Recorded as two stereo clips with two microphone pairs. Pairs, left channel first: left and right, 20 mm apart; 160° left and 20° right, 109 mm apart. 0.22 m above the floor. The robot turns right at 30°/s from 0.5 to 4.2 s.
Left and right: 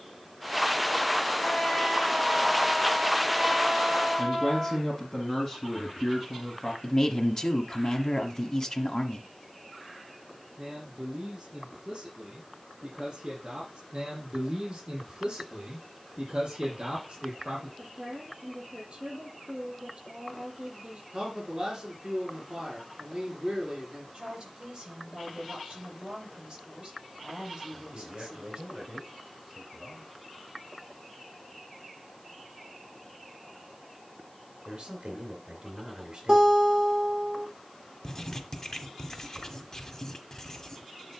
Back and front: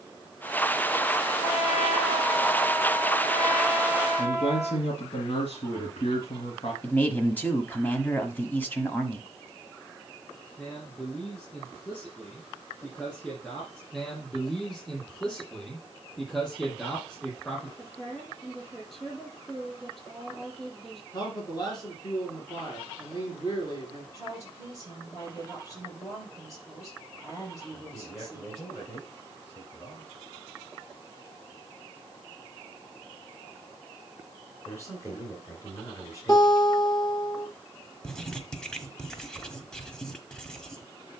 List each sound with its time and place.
1.4 s a trumpet: 140° left, 7 m; by 4.9 s 135° right, 7 m
4.2 s a man speaking: 165° left, 2.5 m
6.8 s a man speaking: 100° left, 1.2 m
10.6 s a man speaking: 120° right, 4 m
13.9 s a man speaking: 115° right, 4.5 m
17.8 s a woman speaking: 115° right, 4.5 m
21.1 s a man speaking: 150° right, 4 m
24.1 s a woman speaking: 140° right, 6.5 m
27.7 s a man speaking: 130° right, 4.5 m
34.6 s a man speaking: 135° right, 3 m
36.3 s a guitar: 145° right, 4.5 m
38.0 s writing: 85° left, 1.3 m